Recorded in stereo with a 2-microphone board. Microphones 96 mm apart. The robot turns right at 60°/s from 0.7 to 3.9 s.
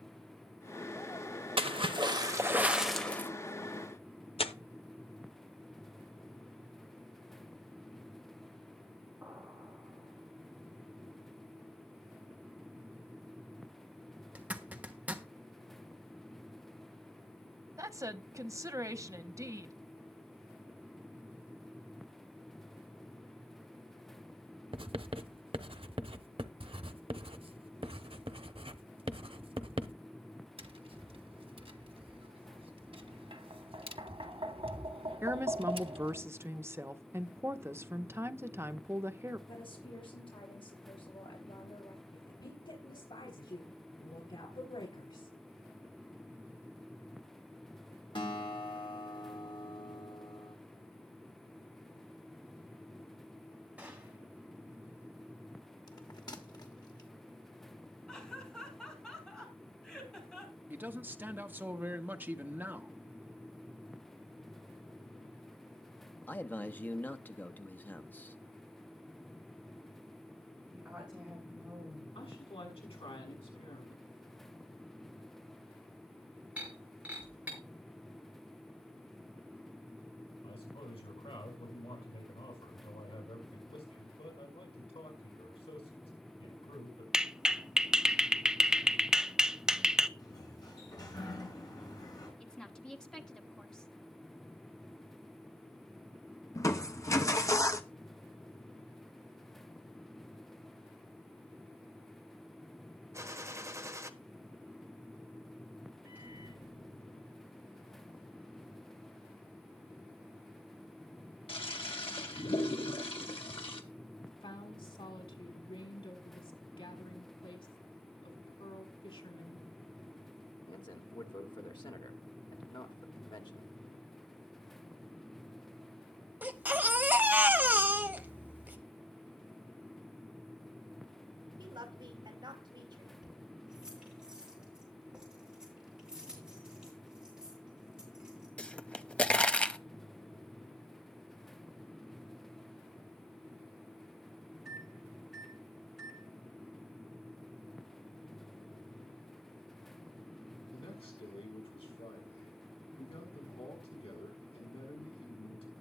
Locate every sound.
1.6 s a splash: 80° right, 0.9 m; by 3.3 s 25° left, 0.9 m
4.4 s tearing paper: 80° left, 0.6 m
9.2 s an explosion: 20° right (ahead or behind), 4 m
14.3 s a zipper: 15° right (ahead or behind), 1.3 m
17.8 s a woman speaking: 35° right (ahead or behind), 0.8 m
24.7 s writing: 75° right (ahead or behind), 0.8 m
30.6 s tapping: 75° right (ahead or behind), 1.2 m
35.2 s a woman speaking: 25° right (ahead or behind), 0.7 m
39.5 s a woman speaking: 65° left (ahead or behind), 4.5 m
42.1 s a woman speaking: 65° left (ahead or behind), 3 m
48.1 s a guitar: 60° left (ahead or behind), 2.5 m
53.8 s a gunshot: 15° right (ahead or behind), 4 m
55.9 s a bell: 45° left (ahead or behind), 1.3 m
58.1 s laughter: 5° left (ahead or behind), 6 m
60.7 s a man speaking: 20° right (ahead or behind), 1.0 m
66.3 s a man speaking: 20° left (ahead or behind), 0.8 m
70.7 s a woman speaking: 10° right (ahead or behind), 5.5 m
72.2 s a woman speaking: 75° left (ahead or behind), 7 m
76.6 s breaking glass: 15° right (ahead or behind), 5 m
80.4 s a man speaking: 85° left, 5 m
87.1 s a clap: 5° right (ahead or behind), 0.6 m
90.2 s a sliding door: 45° left (ahead or behind), 6.5 m
92.4 s a woman speaking: 5° left (ahead or behind), 1.2 m
96.5 s crushing: 35° left (ahead or behind), 1.1 m
103.1 s a gunshot: 30° right (ahead or behind), 1.1 m
106.0 s a microwave: 20° right (ahead or behind), 7 m
111.5 s a toilet flushing: 70° left (ahead or behind), 1.5 m
114.2 s a woman speaking: 70° left (ahead or behind), 3.5 m
120.7 s a man speaking: 55° left (ahead or behind), 1.5 m
126.4 s a baby crying: 20° right (ahead or behind), 1.0 m
131.6 s a woman speaking: 50° right (ahead or behind), 4 m
133.2 s keys jangling: 10° right (ahead or behind), 7.5 m
138.6 s a pop: 10° left (ahead or behind), 0.6 m
144.7 s a microwave: centre (ahead or behind), 6 m
150.7 s a man speaking: 75° left (ahead or behind), 6.5 m